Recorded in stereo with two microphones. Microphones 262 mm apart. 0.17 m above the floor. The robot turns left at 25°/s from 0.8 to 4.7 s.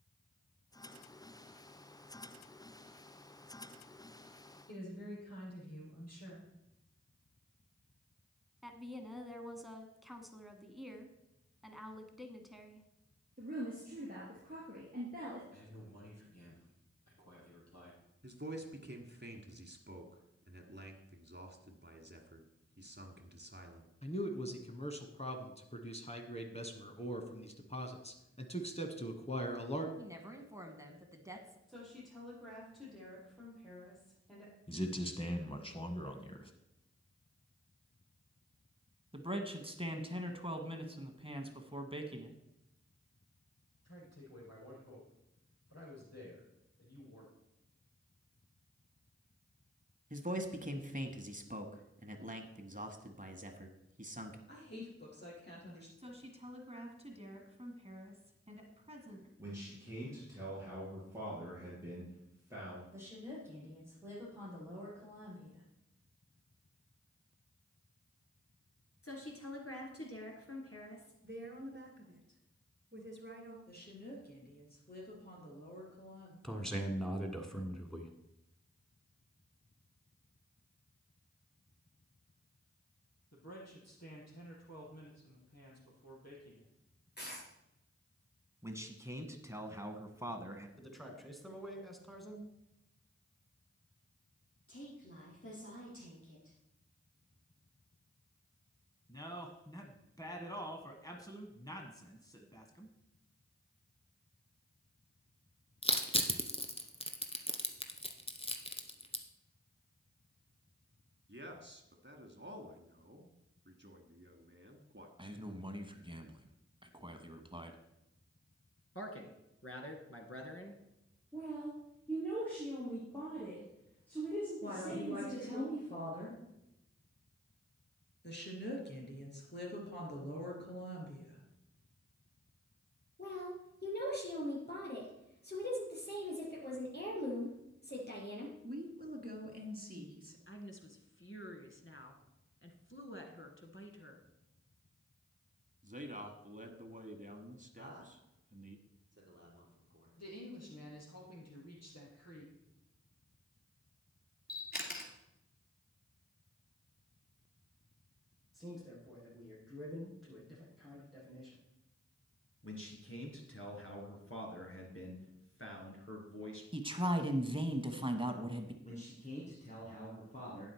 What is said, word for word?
It is very kind of you, I'm sure. At Vienna, there was a Counselor of the Ear, an Aulic dignitary. The room is strewn about with crockery and bells. I have no money for gambling, I quietly replied. His voice became faint as he spoke, and at length, exhausted by his effort, he sunk into silence. I knew it was a commercial problem to produce high-grade Bessemer ore from these deposits, and took steps to acquire a large... We never informed them that the debts... So she telegraphed to Derek from Paris, and... Is it to stand much longer on the earth? The bread should stand ten or twelve minutes in the pans before baking it. Trying to take away my one hope, but I was there, and you weren't. His voice became faint as he spoke, and at length, exhausted by his effort, he sunk. I hate books I can't understand. So she telegraphed to Derek from Paris, and at present... When she came to tell how her father had been found... The Chinook Indians live upon the lower Columbia. So she telegraphed to Derek from Paris. There on the back of it, with his right arm. The Chinook Indians live upon the lower Columbia. Tarzan nodded affirmatively. The bread should stand ten or twelve minutes in the pans before baking it. When she came to tell how her father had... Did the tribe chase them away? Asked Tarzan. Take life as I take it. No, not bad at all for absolute nonsense, said Bascom. Yes, but that is all I know, rejoined the young man, quietly. I have no money for gambling, I quietly replied. Hearken, rather, my brethren. Well, you know she only bought it, so it isn't the same. Why don't you like to tell me, Father? The Chinook Indians live upon the lower Columbia. Well, you know she only bought it, so it isn't the same as if it was an heirloom, said Diana. We will go and see. Agnes was furious now, and flew at her to bite her. Zadok led the way down the steps, ah, and the... said the loud one from the corner. The Englishman is hoping to reach that creek. Seems, therefore, that we are driven to a different kind of definition. When she came to tell how her father had been found, her voice... He tried in vain to find out what had been... When she came to tell how her father...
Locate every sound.
4.7 s a woman speaking: 70° left (ahead or behind), 5 m
8.6 s a woman speaking: centre (ahead or behind), 1.2 m
13.4 s a woman speaking: 35° right (ahead or behind), 3 m
15.5 s a man speaking: 75° left (ahead or behind), 4.5 m
18.2 s a man speaking: 40° right (ahead or behind), 1.5 m
24.0 s a man speaking: 25° left (ahead or behind), 1.3 m
30.0 s a woman speaking: 10° right (ahead or behind), 1.3 m
31.7 s a woman speaking: centre (ahead or behind), 5.5 m
34.7 s a man speaking: 20° left (ahead or behind), 1.2 m
39.1 s a man speaking: 20° right (ahead or behind), 1.2 m
43.9 s a man speaking: 75° left (ahead or behind), 6 m
50.1 s a man speaking: 30° right (ahead or behind), 1.1 m
54.5 s a woman speaking: 40° left (ahead or behind), 5.5 m
56.0 s a woman speaking: 25° right (ahead or behind), 1.8 m
59.4 s a man speaking: 10° right (ahead or behind), 4 m
62.9 s a woman speaking: 10° right (ahead or behind), 6.5 m
69.0 s a woman speaking: 60° left (ahead or behind), 3 m
71.2 s a woman speaking: 40° right (ahead or behind), 1.5 m
73.7 s a woman speaking: 35° left (ahead or behind), 4 m
76.4 s a man speaking: centre (ahead or behind), 1.4 m
83.3 s a man speaking: 75° left (ahead or behind), 5 m
87.2 s a dropped coin: 40° left (ahead or behind), 5.5 m
88.6 s a man speaking: 10° right (ahead or behind), 1.3 m
90.8 s a man speaking: centre (ahead or behind), 1.7 m
94.7 s a woman speaking: 55° left (ahead or behind), 5 m
99.1 s a man speaking: 15° left (ahead or behind), 1.2 m
105.8 s crushing: 20° left (ahead or behind), 1.0 m
111.3 s a man speaking: 45° right (ahead or behind), 1.4 m
115.2 s a man speaking: 20° right (ahead or behind), 1.0 m
119.0 s a man speaking: 60° left (ahead or behind), 2.0 m
121.3 s a woman speaking: 5° left (ahead or behind), 3.5 m
124.6 s a woman speaking: 30° left (ahead or behind), 3 m
128.2 s a woman speaking: 40° left (ahead or behind), 3.5 m
133.2 s a woman speaking: 40° left (ahead or behind), 4 m
138.6 s a woman speaking: 35° right (ahead or behind), 2 m
140.5 s a woman speaking: 50° left (ahead or behind), 1.6 m
145.8 s a man speaking: 30° right (ahead or behind), 1.2 m
147.8 s a man speaking: 45° right (ahead or behind), 4 m
150.2 s a woman speaking: 75° left (ahead or behind), 4.5 m
154.5 s a camera shutter: 35° left (ahead or behind), 2 m
158.5 s a man speaking: centre (ahead or behind), 7.5 m
162.6 s a man speaking: 55° left (ahead or behind), 3 m
166.7 s a man speaking: 20° right (ahead or behind), 1.0 m
168.8 s a man speaking: 30° left (ahead or behind), 2.5 m